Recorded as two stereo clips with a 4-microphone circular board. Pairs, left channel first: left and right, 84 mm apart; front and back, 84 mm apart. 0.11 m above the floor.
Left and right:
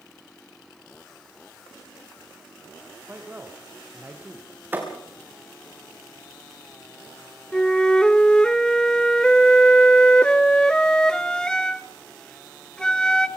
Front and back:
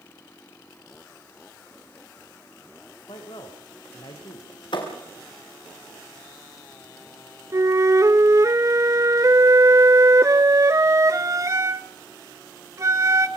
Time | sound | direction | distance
3.1 | a man speaking | 20° right | 5 m
4.7 | a thud | 25° right | 6 m
7.5 | a flute | 165° left | 0.9 m